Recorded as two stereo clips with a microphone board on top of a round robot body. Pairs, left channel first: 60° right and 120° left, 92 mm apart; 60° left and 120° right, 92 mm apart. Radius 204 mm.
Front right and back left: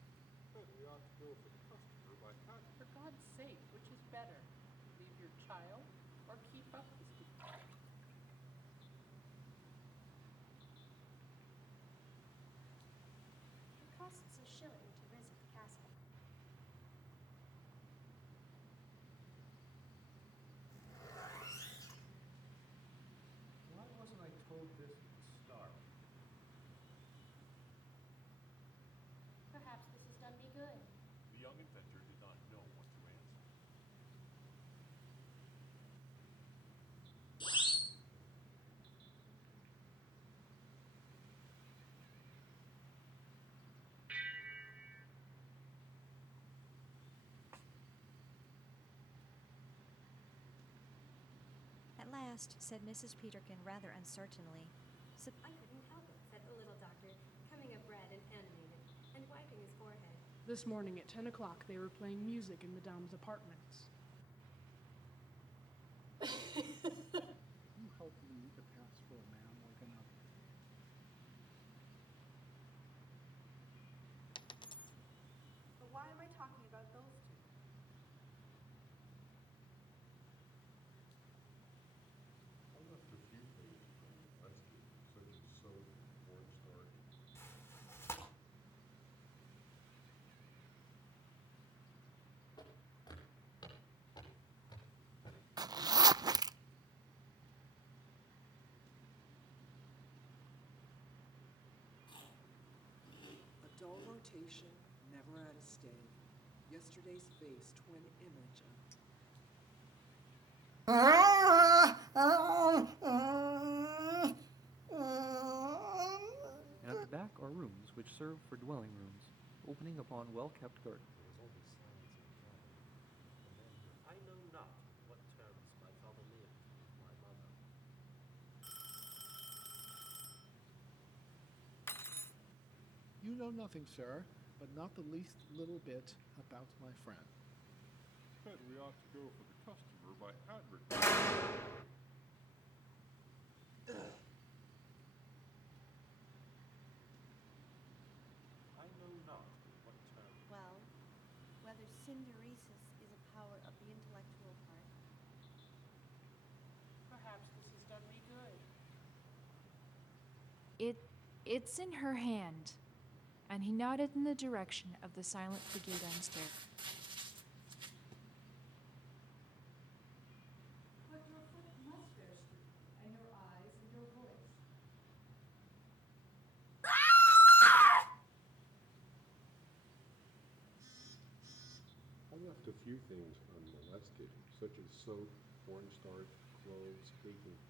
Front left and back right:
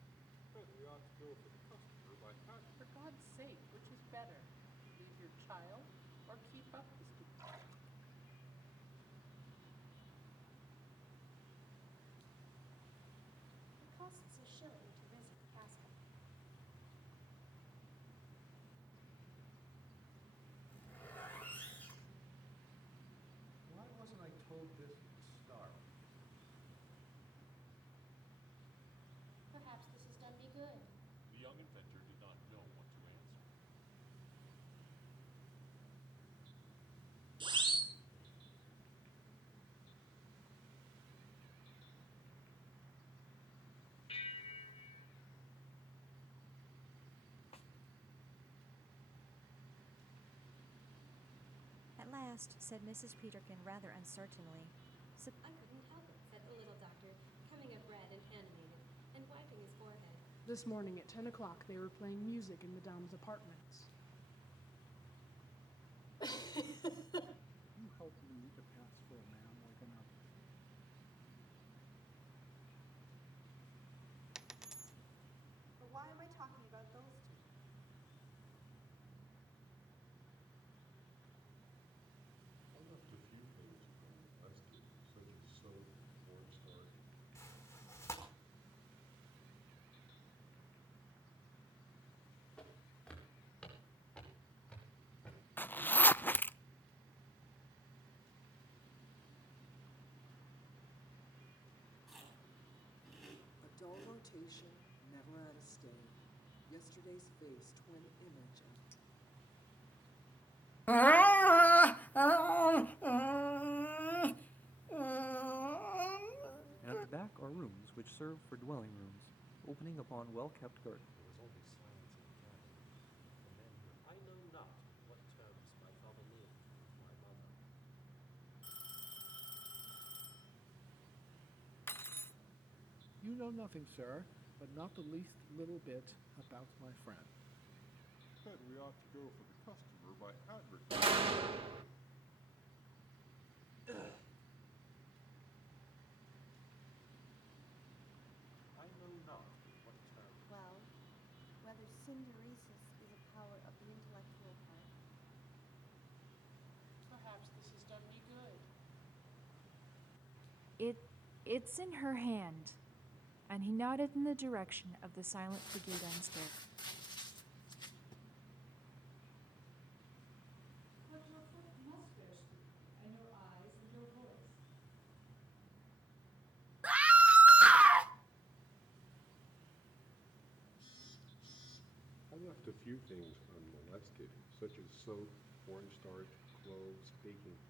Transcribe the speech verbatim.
But we ought to go for the customer by hand. For God's sake, which is better? Leave your child or keep up the stupid? It costs a shilling to visit the castle. Why wasn't I told this at the start? Perhaps this has done me good. The young inventor did not know what to answer. At last, said Missus Peterkin rather uncertainly. Sup- I couldn't help it, said the little doctor, coming up bread and handing it, and wiping his forehead. This morning at ten o'clock they were playing music in Madame's apartments. You help me to pass for a man like another. But why am I talking about those two? I left a few things arrested, but it's so short story. Dull rotation, never at a stay. Yesterday's face, twin image of... And at the back are rooms which serve for dwelling rooms, opening upon well-kept gardens. There was only silence in the cabin, and then I know not what terms my father lived with my mother. You know nothing, sir, but not the least little bit about my friend. But we ought to go for the customer by advertising. I know not what term. Well, whether synderesis is a power of the intellectual part. Perhaps this has done me good. It, it's in her hand. And he nodded in the direction of the silent figure downstairs. But your foot must bear speak, and your eyes and your voice. I left a few things unmolested, such as soap, cornstarch, cloves, baking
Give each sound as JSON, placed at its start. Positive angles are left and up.
{"t": 0.5, "sound": "a man speaking", "azimuth_deg": -5, "distance_m": 3.5}
{"t": 2.8, "sound": "a woman speaking", "azimuth_deg": -175, "distance_m": 3.0}
{"t": 7.4, "sound": "a splash", "azimuth_deg": -170, "distance_m": 4.0}
{"t": 13.8, "sound": "a woman speaking", "azimuth_deg": -150, "distance_m": 4.0}
{"t": 20.7, "sound": "a zipper", "azimuth_deg": -10, "distance_m": 6.5}
{"t": 23.6, "sound": "a man speaking", "azimuth_deg": -175, "distance_m": 7.5}
{"t": 29.5, "sound": "a woman speaking", "azimuth_deg": -130, "distance_m": 6.0}
{"t": 31.3, "sound": "a man speaking", "azimuth_deg": -110, "distance_m": 2.5}
{"t": 37.4, "sound": "a siren", "azimuth_deg": -90, "distance_m": 9.5}
{"t": 44.1, "sound": "a bell", "azimuth_deg": 45, "distance_m": 0.6}
{"t": 47.5, "sound": "a snare drum", "azimuth_deg": 55, "distance_m": 0.7}
{"t": 52.0, "sound": "a woman speaking", "azimuth_deg": -140, "distance_m": 0.9}
{"t": 55.4, "sound": "a woman speaking", "azimuth_deg": -125, "distance_m": 5.0}
{"t": 60.5, "sound": "a woman speaking", "azimuth_deg": 20, "distance_m": 1.1}
{"t": 66.2, "sound": "a giggle", "azimuth_deg": 95, "distance_m": 3.0}
{"t": 67.8, "sound": "a man speaking", "azimuth_deg": 65, "distance_m": 1.4}
{"t": 74.3, "sound": "a dropped coin", "azimuth_deg": -35, "distance_m": 0.7}
{"t": 75.8, "sound": "a woman speaking", "azimuth_deg": -170, "distance_m": 4.5}
{"t": 82.7, "sound": "a man speaking", "azimuth_deg": -125, "distance_m": 6.5}
{"t": 87.3, "sound": "tearing paper", "azimuth_deg": 0, "distance_m": 5.5}
{"t": 92.6, "sound": "footsteps", "azimuth_deg": -20, "distance_m": 8.5}
{"t": 95.6, "sound": "a zipper", "azimuth_deg": 120, "distance_m": 0.5}
{"t": 102.1, "sound": "chewing", "azimuth_deg": -30, "distance_m": 9.5}
{"t": 103.6, "sound": "a woman speaking", "azimuth_deg": 25, "distance_m": 2.5}
{"t": 108.9, "sound": "a clink", "azimuth_deg": 0, "distance_m": 1.6}
{"t": 110.9, "sound": "crying", "azimuth_deg": 125, "distance_m": 0.8}
{"t": 116.8, "sound": "a man speaking", "azimuth_deg": 75, "distance_m": 0.9}
{"t": 121.2, "sound": "a man speaking", "azimuth_deg": -25, "distance_m": 3.5}
{"t": 124.0, "sound": "a man speaking", "azimuth_deg": 55, "distance_m": 3.0}
{"t": 128.6, "sound": "a phone ringing", "azimuth_deg": 35, "distance_m": 4.0}
{"t": 131.9, "sound": "cutlery clinking", "azimuth_deg": 0, "distance_m": 0.6}
{"t": 133.2, "sound": "a man speaking", "azimuth_deg": -160, "distance_m": 1.0}
{"t": 138.4, "sound": "a man speaking", "azimuth_deg": 60, "distance_m": 1.5}
{"t": 140.9, "sound": "a door slam", "azimuth_deg": -120, "distance_m": 2.0}
{"t": 143.9, "sound": "a gasp", "azimuth_deg": 175, "distance_m": 8.5}
{"t": 148.8, "sound": "a man speaking", "azimuth_deg": 95, "distance_m": 3.5}
{"t": 150.5, "sound": "a woman speaking", "azimuth_deg": 35, "distance_m": 1.9}
{"t": 157.1, "sound": "a woman speaking", "azimuth_deg": -125, "distance_m": 3.5}
{"t": 160.8, "sound": "a woman speaking", "azimuth_deg": -150, "distance_m": 0.8}
{"t": 165.5, "sound": "crumpling", "azimuth_deg": 95, "distance_m": 1.9}
{"t": 171.1, "sound": "a woman speaking", "azimuth_deg": -130, "distance_m": 8.5}
{"t": 176.8, "sound": "a scream", "azimuth_deg": -70, "distance_m": 1.3}
{"t": 180.8, "sound": "a phone buzzing", "azimuth_deg": 65, "distance_m": 3.5}
{"t": 182.3, "sound": "a man speaking", "azimuth_deg": 135, "distance_m": 1.6}